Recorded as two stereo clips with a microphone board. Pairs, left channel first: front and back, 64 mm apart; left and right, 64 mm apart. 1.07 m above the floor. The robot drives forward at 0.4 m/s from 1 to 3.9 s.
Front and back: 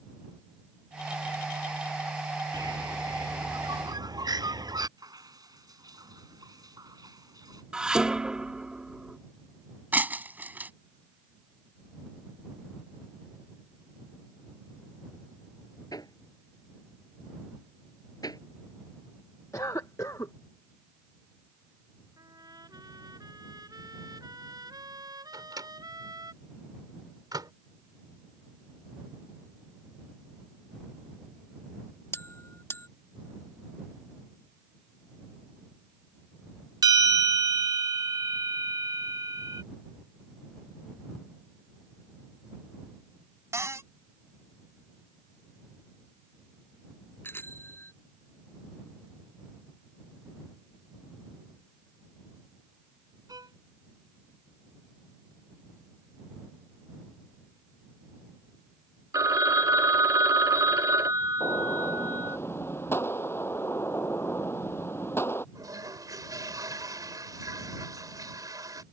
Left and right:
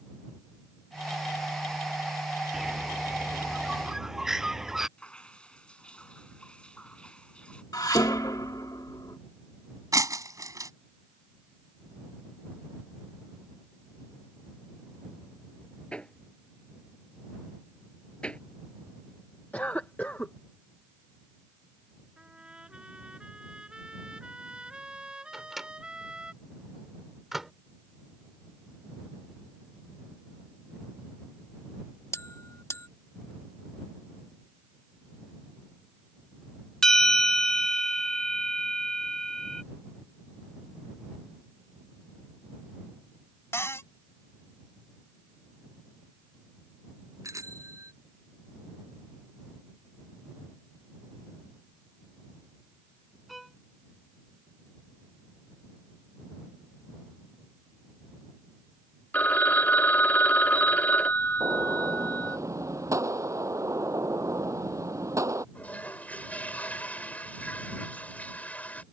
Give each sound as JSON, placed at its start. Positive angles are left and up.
{"t": 2.5, "sound": "a bird", "azimuth_deg": -170}
{"t": 5.0, "sound": "dripping", "azimuth_deg": 165}
{"t": 7.7, "sound": "dishes clattering", "azimuth_deg": 105}
{"t": 9.9, "sound": "breaking glass", "azimuth_deg": -115}
{"t": 15.9, "sound": "hammering", "azimuth_deg": 15}
{"t": 19.5, "sound": "a cough", "azimuth_deg": 25}
{"t": 22.2, "sound": "a trumpet", "azimuth_deg": -165}
{"t": 25.3, "sound": "a microwave", "azimuth_deg": -175}
{"t": 32.1, "sound": "a bell", "azimuth_deg": 50}
{"t": 36.8, "sound": "a bell", "azimuth_deg": 170}
{"t": 43.5, "sound": "a cupboard door", "azimuth_deg": 135}
{"t": 47.2, "sound": "a bicycle bell", "azimuth_deg": -55}
{"t": 53.3, "sound": "a violin", "azimuth_deg": 180}
{"t": 59.1, "sound": "a phone ringing", "azimuth_deg": 150}
{"t": 61.4, "sound": "a gunshot", "azimuth_deg": -55}
{"t": 65.5, "sound": "a toilet flushing", "azimuth_deg": 155}